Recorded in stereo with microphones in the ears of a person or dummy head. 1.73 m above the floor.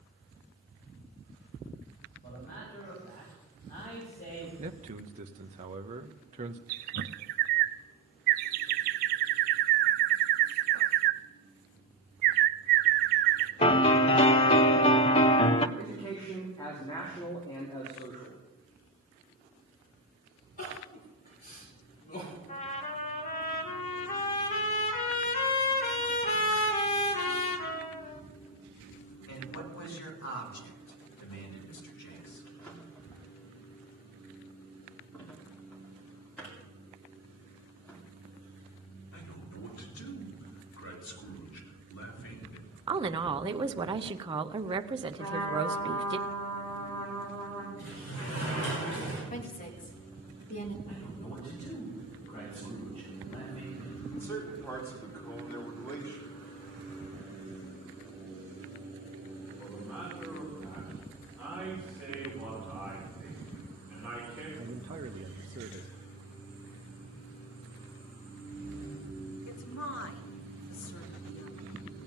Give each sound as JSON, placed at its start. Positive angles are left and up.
{"t": 2.2, "sound": "a man speaking", "side_deg": 30, "distance_m": 7.5}
{"t": 4.6, "sound": "a man speaking", "side_deg": -40, "distance_m": 0.6}
{"t": 6.7, "sound": "a bird", "side_deg": -45, "distance_m": 0.5}
{"t": 13.6, "sound": "a piano", "side_deg": 35, "distance_m": 0.7}
{"t": 15.8, "sound": "a man speaking", "side_deg": 15, "distance_m": 3.0}
{"t": 20.6, "sound": "crying", "side_deg": 35, "distance_m": 3.0}
{"t": 22.5, "sound": "a trumpet", "side_deg": 40, "distance_m": 1.5}
{"t": 29.3, "sound": "a man speaking", "side_deg": 70, "distance_m": 3.5}
{"t": 32.5, "sound": "a drawer", "side_deg": 10, "distance_m": 2.5}
{"t": 39.1, "sound": "a man speaking", "side_deg": 80, "distance_m": 3.0}
{"t": 42.9, "sound": "a woman speaking", "side_deg": -25, "distance_m": 0.7}
{"t": 45.2, "sound": "a trumpet", "side_deg": 20, "distance_m": 3.5}
{"t": 47.8, "sound": "a sliding door", "side_deg": 60, "distance_m": 9.0}
{"t": 49.3, "sound": "a woman speaking", "side_deg": 40, "distance_m": 2.5}
{"t": 50.9, "sound": "a man speaking", "side_deg": 25, "distance_m": 6.0}
{"t": 54.1, "sound": "a man speaking", "side_deg": 15, "distance_m": 4.0}
{"t": 59.6, "sound": "a man speaking", "side_deg": -5, "distance_m": 6.5}
{"t": 64.6, "sound": "a man speaking", "side_deg": -35, "distance_m": 0.6}
{"t": 69.5, "sound": "a woman speaking", "side_deg": 70, "distance_m": 1.3}